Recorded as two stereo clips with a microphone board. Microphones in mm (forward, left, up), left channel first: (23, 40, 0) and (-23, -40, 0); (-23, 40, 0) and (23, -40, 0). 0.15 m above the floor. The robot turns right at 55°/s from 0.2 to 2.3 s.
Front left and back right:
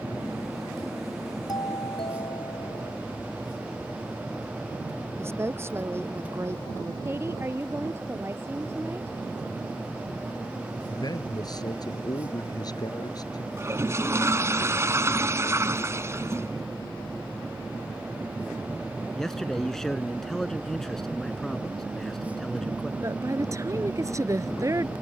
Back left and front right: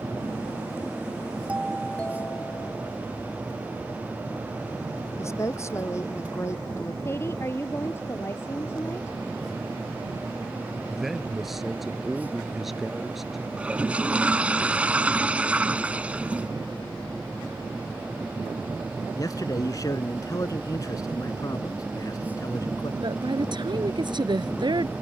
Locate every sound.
1.5 s a doorbell: 15° left; by 3.0 s 60° left
5.2 s a woman speaking: straight behind
7.0 s a woman speaking: straight behind
10.9 s a man speaking: 25° left
13.6 s a toilet flushing: 120° right
19.1 s a man speaking: 145° left
23.0 s a woman speaking: 75° right